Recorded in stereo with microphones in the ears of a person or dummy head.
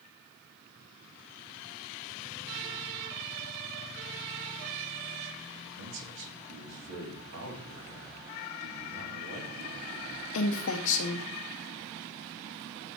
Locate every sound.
5.5 s a man speaking: 70° right (ahead or behind), 2.5 m
10.3 s a woman speaking: 65° left (ahead or behind), 0.7 m